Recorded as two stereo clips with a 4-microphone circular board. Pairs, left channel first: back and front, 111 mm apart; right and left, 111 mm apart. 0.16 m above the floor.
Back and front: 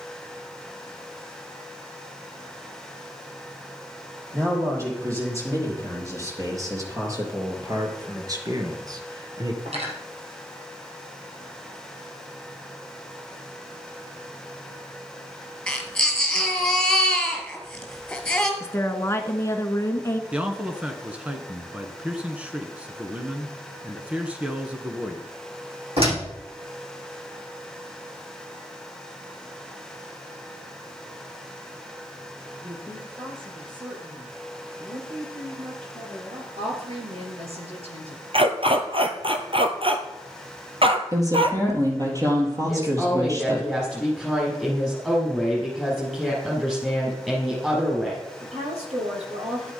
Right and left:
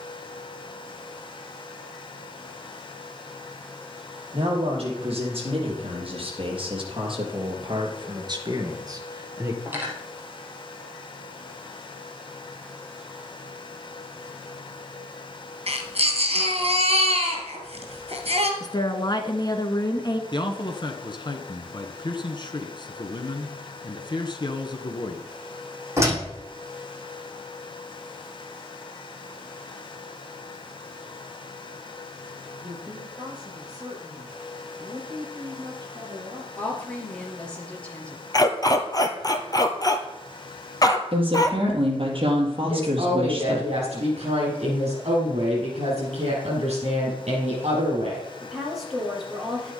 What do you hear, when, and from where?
4.3 s a man speaking: 60° left, 5.5 m; by 9.6 s 35° left, 1.7 m
9.7 s cutlery clinking: 20° left, 3.5 m
15.7 s a baby crying: 95° left, 2.5 m
18.6 s a woman speaking: 125° right, 1.4 m
20.3 s a man speaking: 75° right, 1.5 m
26.0 s a door slam: 25° left, 8 m
32.4 s a woman speaking: 40° left, 4.5 m
36.6 s a woman speaking: 10° right, 4 m
38.3 s a dog barking: 35° right, 1.3 m
41.1 s a woman speaking: 55° left, 4.5 m
42.7 s a woman speaking: 80° left, 5 m
48.4 s a woman speaking: 5° left, 5.5 m